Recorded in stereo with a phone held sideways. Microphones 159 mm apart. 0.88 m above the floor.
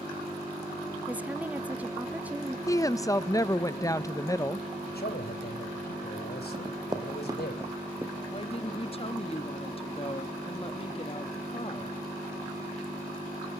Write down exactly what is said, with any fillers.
His coming at such an opportune... He himself never went down to the middle. Trouble had done it. There was. It was big. Why didn't you tell me you wanted to go and let me get out of the car?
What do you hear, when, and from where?
1.1 s a woman speaking: 10° right (ahead or behind), 0.6 m
2.7 s a woman speaking: 20° left (ahead or behind), 0.5 m
4.9 s a man speaking: 85° left, 3 m
6.5 s running footsteps: 30° right (ahead or behind), 2.5 m; by 8.1 s 10° right (ahead or behind), 3 m
8.3 s a woman speaking: 40° left (ahead or behind), 1.3 m